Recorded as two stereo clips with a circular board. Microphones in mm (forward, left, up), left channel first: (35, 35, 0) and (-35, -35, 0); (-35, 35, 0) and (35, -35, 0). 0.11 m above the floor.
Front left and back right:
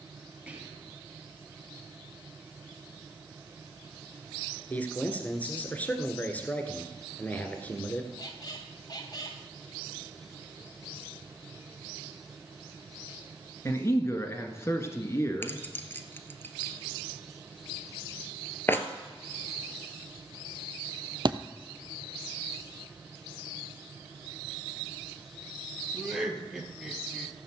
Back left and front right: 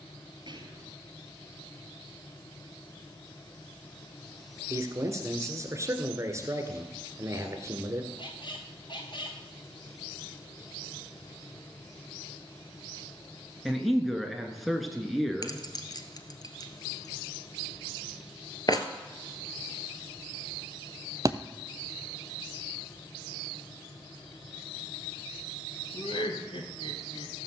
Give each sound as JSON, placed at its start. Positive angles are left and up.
{"t": 0.5, "sound": "whispering", "azimuth_deg": -65, "distance_m": 2.5}
{"t": 4.7, "sound": "a man speaking", "azimuth_deg": -15, "distance_m": 1.7}
{"t": 8.2, "sound": "a squeak", "azimuth_deg": 95, "distance_m": 3.0}
{"t": 13.7, "sound": "a man speaking", "azimuth_deg": 45, "distance_m": 1.6}
{"t": 15.4, "sound": "keys jangling", "azimuth_deg": 105, "distance_m": 1.2}
{"t": 21.2, "sound": "a thud", "azimuth_deg": -100, "distance_m": 0.8}
{"t": 25.9, "sound": "laughter", "azimuth_deg": 140, "distance_m": 2.5}